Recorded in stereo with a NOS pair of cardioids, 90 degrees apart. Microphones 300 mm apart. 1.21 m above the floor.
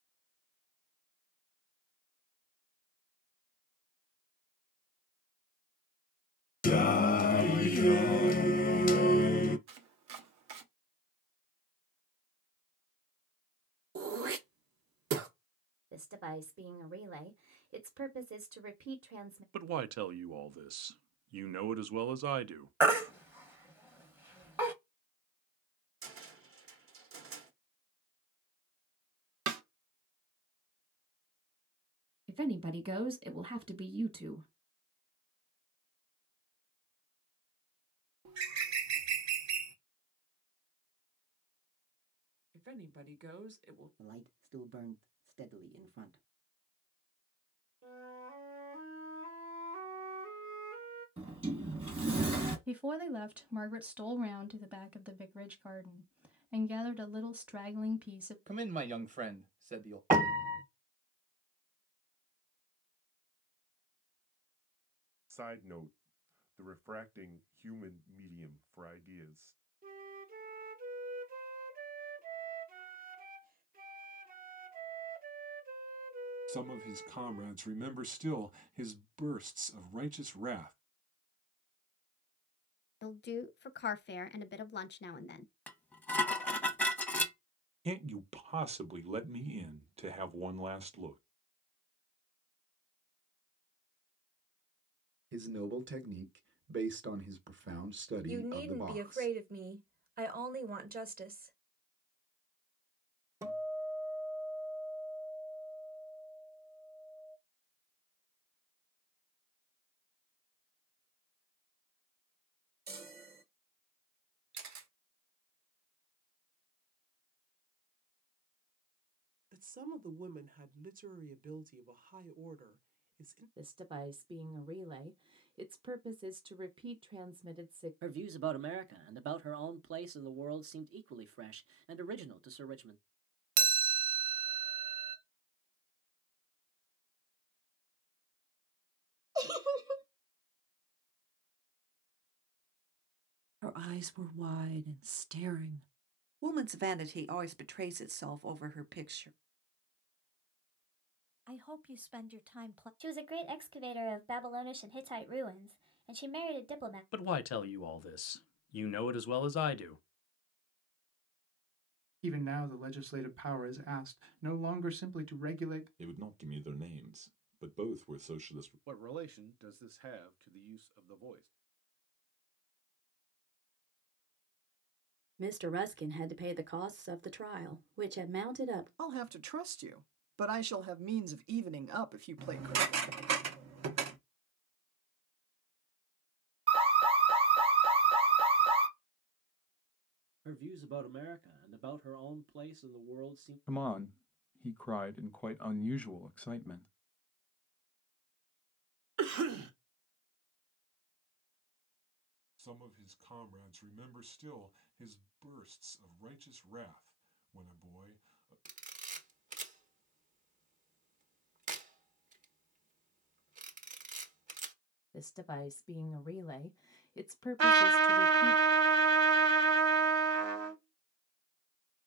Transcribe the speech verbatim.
This device being a relay, its purpose is to repeat transmit. But why tell you all this? You know it as well as I do. If anybody goes, it will have to be you two. If anybody goes, it will... The light still burned steadily in front. Before they left, Margaret stole round to the back of the vicarage garden and gathered a little straggling piece of... Come in, my young friend, said the old... Side note, the refracting human medium for ideas. Some of his comrades remember still his bursts of righteous wrath. It'll do for car fare and a bit of lunch now and then. Can't you possibly let me in to have one last look? His noble technique, based on his profound study of the box. You needn't be afraid of me. I only want justice. That some of the women had literary ability of a high order is in this device being a relay, its purpose is to repeat transmitted sig- Her views about America and about her own place in the world seemed equally fresh and original to Sir Richmond. Her eyes were wide and staring. Woman's vanity always betrays itself over her picture. I hope you spend your time pl- She was a great excavator of Babylonish and Hittite ruins, and she married a diplomat. But why tell you all this? You know it as well as I do. Even now the legislative power is asked no longer simply to regulate... They would not give me their names, but both were socialist... What relation does this have to the use of the voice? Mister Ruskin had to pay the costs of the trial, which had mounted up. I'll have to trust you. But I shall have means of evening up if you play correctly. Her views about America and about her own place in the world seemed... Come on, he cried in quite unusual excitement. Some of his comrades remember still his bursts of righteous wrath when a boy... Uh, This device being a relay, its purpose is to repeat...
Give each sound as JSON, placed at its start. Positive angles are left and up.
{"t": 6.6, "sound": "singing", "azimuth_deg": 30, "distance_m": 0.5}
{"t": 9.7, "sound": "chopping", "azimuth_deg": -65, "distance_m": 0.7}
{"t": 13.9, "sound": "throat clearing", "azimuth_deg": -50, "distance_m": 0.7}
{"t": 15.9, "sound": "a woman speaking", "azimuth_deg": -45, "distance_m": 0.9}
{"t": 19.5, "sound": "a man speaking", "azimuth_deg": -65, "distance_m": 0.5}
{"t": 22.8, "sound": "a baby crying", "azimuth_deg": -5, "distance_m": 0.7}
{"t": 26.0, "sound": "a cupboard door", "azimuth_deg": -50, "distance_m": 0.9}
{"t": 29.5, "sound": "a snare drum", "azimuth_deg": -70, "distance_m": 0.8}
{"t": 32.3, "sound": "a woman speaking", "azimuth_deg": -20, "distance_m": 1.1}
{"t": 38.2, "sound": "a bird", "azimuth_deg": -65, "distance_m": 0.6}
{"t": 42.5, "sound": "a woman speaking", "azimuth_deg": -40, "distance_m": 1.0}
{"t": 44.0, "sound": "a man speaking", "azimuth_deg": -45, "distance_m": 0.6}
{"t": 47.8, "sound": "a flute", "azimuth_deg": -45, "distance_m": 0.9}
{"t": 51.2, "sound": "a sliding door", "azimuth_deg": -20, "distance_m": 1.2}
{"t": 52.7, "sound": "a woman speaking", "azimuth_deg": -5, "distance_m": 0.7}
{"t": 58.5, "sound": "a man speaking", "azimuth_deg": -25, "distance_m": 1.0}
{"t": 60.1, "sound": "a piano", "azimuth_deg": -25, "distance_m": 1.0}
{"t": 65.3, "sound": "a man speaking", "azimuth_deg": -10, "distance_m": 0.7}
{"t": 69.8, "sound": "a flute", "azimuth_deg": -30, "distance_m": 0.5}
{"t": 76.5, "sound": "a man speaking", "azimuth_deg": -25, "distance_m": 1.1}
{"t": 83.0, "sound": "a woman speaking", "azimuth_deg": 35, "distance_m": 0.5}
{"t": 85.7, "sound": "dishes clattering", "azimuth_deg": 5, "distance_m": 0.7}
{"t": 87.8, "sound": "a man speaking", "azimuth_deg": -20, "distance_m": 0.7}
{"t": 95.3, "sound": "a man speaking", "azimuth_deg": -40, "distance_m": 1.0}
{"t": 98.3, "sound": "a woman speaking", "azimuth_deg": -30, "distance_m": 1.0}
{"t": 103.4, "sound": "a guitar", "azimuth_deg": -10, "distance_m": 0.7}
{"t": 112.9, "sound": "a chime", "azimuth_deg": -30, "distance_m": 0.9}
{"t": 114.5, "sound": "a camera shutter", "azimuth_deg": -65, "distance_m": 0.9}
{"t": 119.5, "sound": "a woman speaking", "azimuth_deg": -30, "distance_m": 0.8}
{"t": 123.6, "sound": "a woman speaking", "azimuth_deg": -20, "distance_m": 0.5}
{"t": 128.0, "sound": "a man speaking", "azimuth_deg": -50, "distance_m": 0.6}
{"t": 133.6, "sound": "a chime", "azimuth_deg": -60, "distance_m": 0.6}
{"t": 139.3, "sound": "a giggle", "azimuth_deg": -15, "distance_m": 0.6}
{"t": 143.6, "sound": "a woman speaking", "azimuth_deg": -50, "distance_m": 0.7}
{"t": 146.4, "sound": "a woman speaking", "azimuth_deg": -35, "distance_m": 0.5}
{"t": 151.5, "sound": "a woman speaking", "azimuth_deg": -5, "distance_m": 0.7}
{"t": 153.0, "sound": "a woman speaking", "azimuth_deg": -20, "distance_m": 0.9}
{"t": 157.1, "sound": "a man speaking", "azimuth_deg": 60, "distance_m": 0.6}
{"t": 162.2, "sound": "a man speaking", "azimuth_deg": -45, "distance_m": 1.0}
{"t": 166.0, "sound": "a man speaking", "azimuth_deg": -25, "distance_m": 0.6}
{"t": 168.9, "sound": "a man speaking", "azimuth_deg": -65, "distance_m": 0.6}
{"t": 175.4, "sound": "a woman speaking", "azimuth_deg": -35, "distance_m": 0.8}
{"t": 179.0, "sound": "a woman speaking", "azimuth_deg": -65, "distance_m": 0.7}
{"t": 182.4, "sound": "dishes clattering", "azimuth_deg": -60, "distance_m": 0.7}
{"t": 186.7, "sound": "an alarm", "azimuth_deg": -20, "distance_m": 0.6}
{"t": 190.4, "sound": "a man speaking", "azimuth_deg": -40, "distance_m": 0.5}
{"t": 193.7, "sound": "a man speaking", "azimuth_deg": 5, "distance_m": 0.6}
{"t": 199.2, "sound": "a cough", "azimuth_deg": -70, "distance_m": 0.8}
{"t": 202.6, "sound": "a man speaking", "azimuth_deg": -20, "distance_m": 1.1}
{"t": 208.7, "sound": "a camera shutter", "azimuth_deg": -25, "distance_m": 0.7}
{"t": 215.1, "sound": "a woman speaking", "azimuth_deg": 10, "distance_m": 0.6}
{"t": 217.6, "sound": "a trumpet", "azimuth_deg": -55, "distance_m": 1.0}